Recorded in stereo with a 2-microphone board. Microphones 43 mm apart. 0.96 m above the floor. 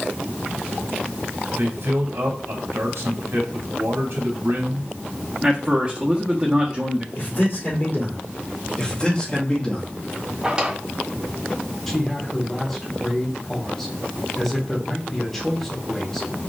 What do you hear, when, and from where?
1.6 s a man speaking: 70° right (ahead or behind), 2.5 m
5.4 s a man speaking: 15° right (ahead or behind), 1.2 m
7.2 s a man speaking: 45° left (ahead or behind), 2.5 m
8.8 s a man speaking: 20° left (ahead or behind), 2 m
10.4 s a drawer: 20° right (ahead or behind), 1.6 m
11.9 s a man speaking: 5° left (ahead or behind), 2 m